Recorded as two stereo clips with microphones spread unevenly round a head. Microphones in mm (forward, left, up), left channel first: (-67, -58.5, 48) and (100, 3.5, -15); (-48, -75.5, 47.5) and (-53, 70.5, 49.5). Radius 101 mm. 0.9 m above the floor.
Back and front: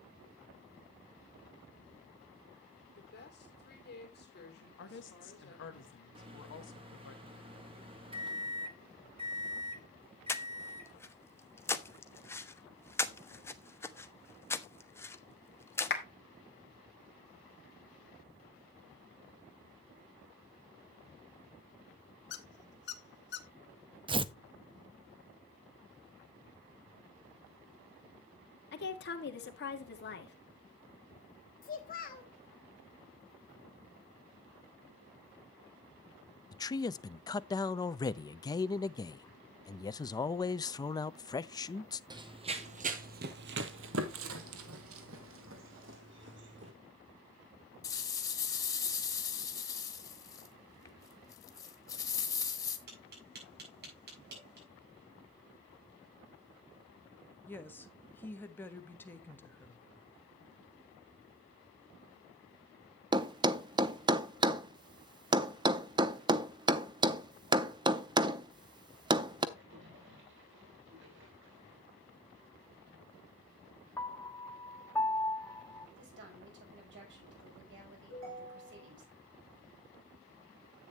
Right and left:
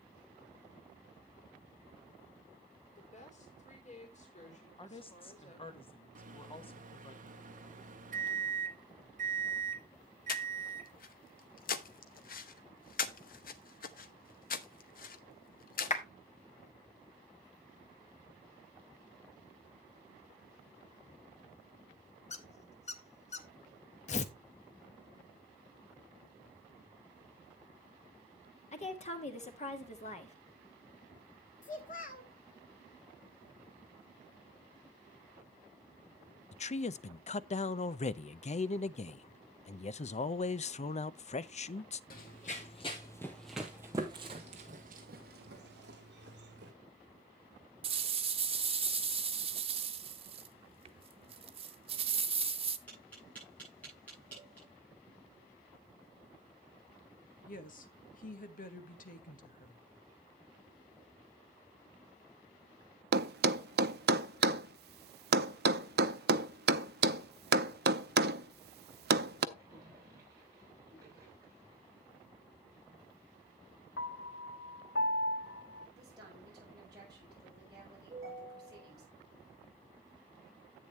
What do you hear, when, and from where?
3.0 s a woman speaking: 125° right, 3 m
4.8 s a woman speaking: 135° right, 1.2 m
6.2 s a microwave: 65° left, 1.3 m
10.3 s breathing: 75° right, 1.0 m
15.9 s a clap: 125° right, 2.5 m
22.3 s a squeak: 130° right, 1.2 m
24.1 s tearing paper: 40° right, 0.6 m
28.7 s a woman speaking: 125° right, 2 m
31.6 s a child speaking: 115° right, 3 m
36.5 s a man speaking: 75° right, 0.5 m
42.1 s running footsteps: 60° right, 1.3 m; by 46.7 s 65° left, 2.5 m
47.8 s a rattle: 140° left, 1.1 m
52.9 s tapping: 5° right, 7 m
57.5 s a woman speaking: 70° right, 1.4 m
63.1 s a thud: 95° left, 0.5 m
69.5 s a splash: 20° left, 4.5 m
74.0 s a piano: 85° right, 1.0 m
76.0 s a woman speaking: 25° left, 5.5 m
78.1 s a ringtone: 20° left, 5.5 m